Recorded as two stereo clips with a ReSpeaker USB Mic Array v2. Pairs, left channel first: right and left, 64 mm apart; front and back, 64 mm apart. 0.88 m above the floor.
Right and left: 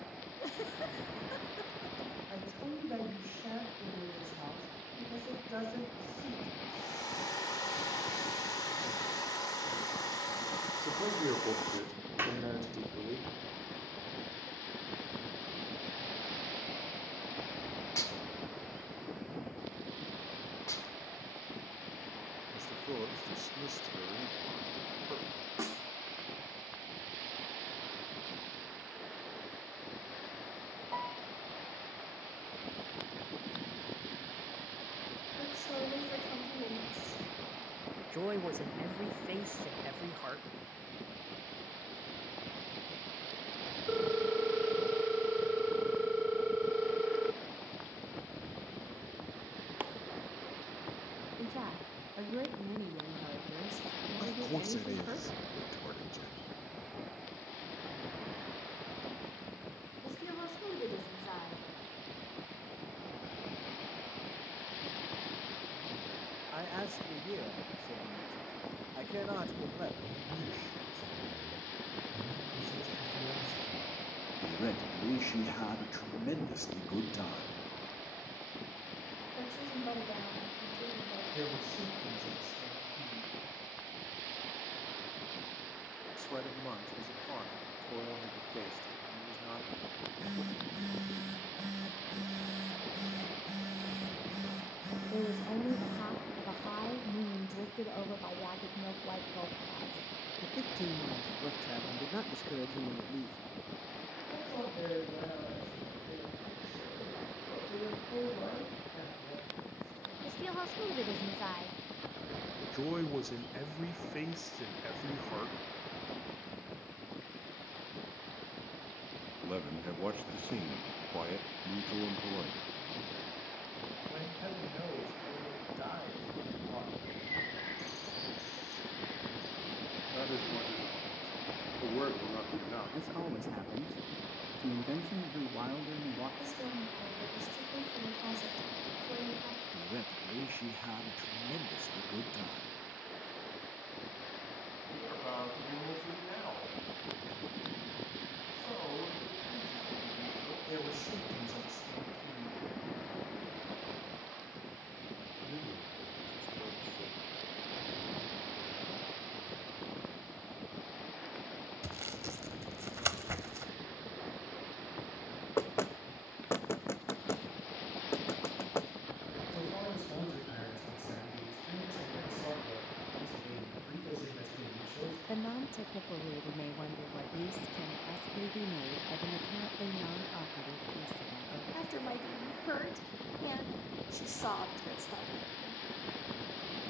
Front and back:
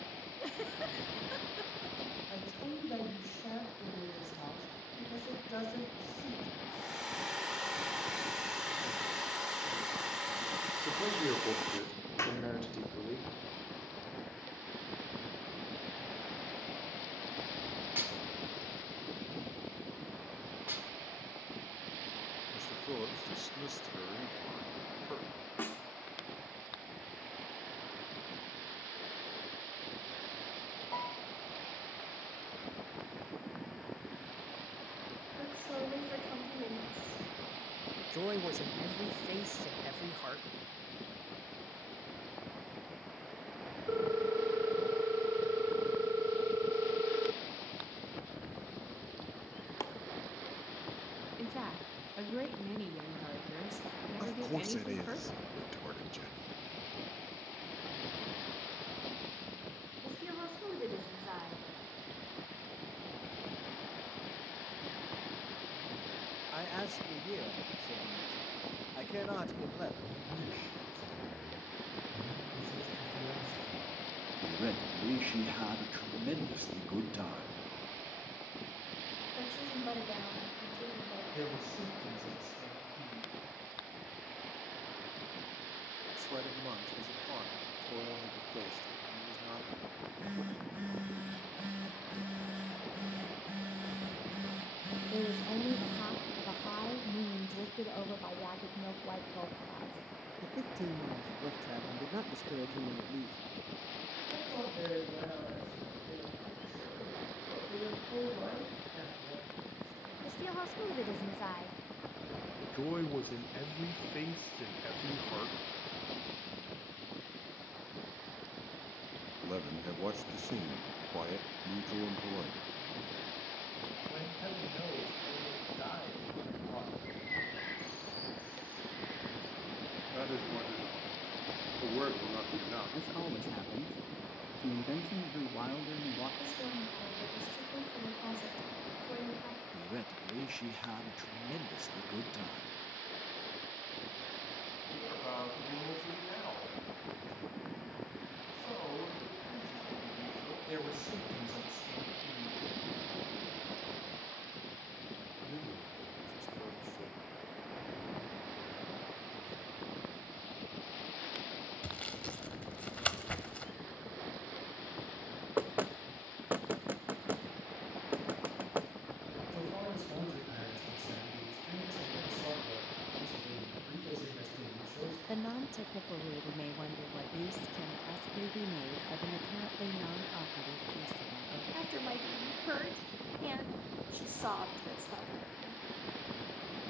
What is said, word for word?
I tell you that you shan't enter this house because it doesn't suit Suppose we are both good and merit equally. Mister Phillips dismissed her inquiry with a curt Work slowly for twenty minutes. Joy was in every face and every heart. In fact, a great many young gardeners never of do course anything it is, perfect, retorted Jenny. Mister how smooth it is inside. I asked a year, said the merchant. I cannot give less. I wish, said the lawyer, I might resist her philosophy. Theoretically, she had a tremendously good time. Let's isn't button down. Let's isn't button There were symptoms of stampede. The sweat of months was upon him, toil had debased it, and he was not There was only half of a high moon drifted over by ragged milk-white gulf clouds. The fifteen miles of rough traveling did not discourage him in the least. That's all very well as an idyllic picture, but for your whole life, that won't be the same. Just feel how smooth it is inside. Joy was in every face and every heart. Levin had watched the scene, quiet, neutral, and polite. When heaven knows Elliot dies on a car. Not as much as a quote. A word will not be enough. As always happens, the invention grew wilder and wilder. This one, however, is strictly for the closet. For in practice, theoretically, she had a tremendously good time. We are bound for the Emerald City now, said the tall lady. So, if it pleases you to do so. There were symptoms of a stampede. The memory of those is closed shortly. The lawyer knew what would happen if he did follow. So far as foundry hire is concerned, the experience at Kennesaw, Pennsylvania, brief as it has been, shows the non-technical reader may wonder what use can possibly be made of an apparently non-operative piece of apparatus. After my being hurt, and she sobbed but stopped crying.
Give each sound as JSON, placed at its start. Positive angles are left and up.
{"t": 0.4, "sound": "a giggle", "azimuth_deg": -80, "distance_m": 0.6}
{"t": 2.3, "sound": "a woman speaking", "azimuth_deg": 35, "distance_m": 6.0}
{"t": 6.7, "sound": "a hair dryer", "azimuth_deg": -100, "distance_m": 1.9}
{"t": 10.8, "sound": "a man speaking", "azimuth_deg": 75, "distance_m": 3.0}
{"t": 12.2, "sound": "a clap", "azimuth_deg": 40, "distance_m": 1.9}
{"t": 17.9, "sound": "dishes clattering", "azimuth_deg": -125, "distance_m": 1.7}
{"t": 22.5, "sound": "a man speaking", "azimuth_deg": 90, "distance_m": 0.7}
{"t": 25.6, "sound": "a snare drum", "azimuth_deg": 55, "distance_m": 1.3}
{"t": 30.9, "sound": "a piano", "azimuth_deg": 30, "distance_m": 0.9}
{"t": 35.4, "sound": "a woman speaking", "azimuth_deg": -120, "distance_m": 2.5}
{"t": 38.1, "sound": "a man speaking", "azimuth_deg": 140, "distance_m": 0.5}
{"t": 43.9, "sound": "a ringtone", "azimuth_deg": 155, "distance_m": 0.5}
{"t": 49.8, "sound": "chopping", "azimuth_deg": 30, "distance_m": 1.1}
{"t": 51.4, "sound": "a woman speaking", "azimuth_deg": 95, "distance_m": 1.3}
{"t": 54.2, "sound": "a man speaking", "azimuth_deg": -85, "distance_m": 0.6}
{"t": 60.0, "sound": "a woman speaking", "azimuth_deg": -125, "distance_m": 3.5}
{"t": 66.5, "sound": "a man speaking", "azimuth_deg": 85, "distance_m": 0.9}
{"t": 70.0, "sound": "a man speaking", "azimuth_deg": 125, "distance_m": 6.5}
{"t": 74.4, "sound": "a man speaking", "azimuth_deg": -120, "distance_m": 1.8}
{"t": 79.4, "sound": "a woman speaking", "azimuth_deg": -80, "distance_m": 4.0}
{"t": 81.3, "sound": "a man speaking", "azimuth_deg": 20, "distance_m": 4.5}
{"t": 86.2, "sound": "a man speaking", "azimuth_deg": -165, "distance_m": 1.5}
{"t": 89.9, "sound": "a phone buzzing", "azimuth_deg": 125, "distance_m": 5.5}
{"t": 95.1, "sound": "a woman speaking", "azimuth_deg": -50, "distance_m": 1.1}
{"t": 100.4, "sound": "a man speaking", "azimuth_deg": -170, "distance_m": 0.7}
{"t": 104.3, "sound": "a woman speaking", "azimuth_deg": -115, "distance_m": 6.0}
{"t": 110.2, "sound": "a woman speaking", "azimuth_deg": -20, "distance_m": 0.5}
{"t": 112.7, "sound": "a man speaking", "azimuth_deg": -5, "distance_m": 0.7}
{"t": 119.4, "sound": "a man speaking", "azimuth_deg": 150, "distance_m": 0.9}
{"t": 124.1, "sound": "a man speaking", "azimuth_deg": 50, "distance_m": 5.5}
{"t": 127.0, "sound": "a bird", "azimuth_deg": -60, "distance_m": 4.0}
{"t": 130.1, "sound": "a woman speaking", "azimuth_deg": -110, "distance_m": 1.9}
{"t": 132.9, "sound": "a man speaking", "azimuth_deg": 55, "distance_m": 1.1}
{"t": 136.4, "sound": "a woman speaking", "azimuth_deg": 55, "distance_m": 3.5}
{"t": 139.7, "sound": "a man speaking", "azimuth_deg": 105, "distance_m": 0.6}
{"t": 144.8, "sound": "a man speaking", "azimuth_deg": -40, "distance_m": 6.5}
{"t": 150.7, "sound": "a man speaking", "azimuth_deg": -105, "distance_m": 5.5}
{"t": 155.4, "sound": "a man speaking", "azimuth_deg": 30, "distance_m": 2.0}
{"t": 161.8, "sound": "sawing", "azimuth_deg": 65, "distance_m": 0.9}
{"t": 165.6, "sound": "knocking", "azimuth_deg": -125, "distance_m": 0.5}
{"t": 169.5, "sound": "a man speaking", "azimuth_deg": -140, "distance_m": 5.0}
{"t": 175.3, "sound": "a woman speaking", "azimuth_deg": -80, "distance_m": 0.6}
{"t": 181.7, "sound": "a woman speaking", "azimuth_deg": -120, "distance_m": 1.9}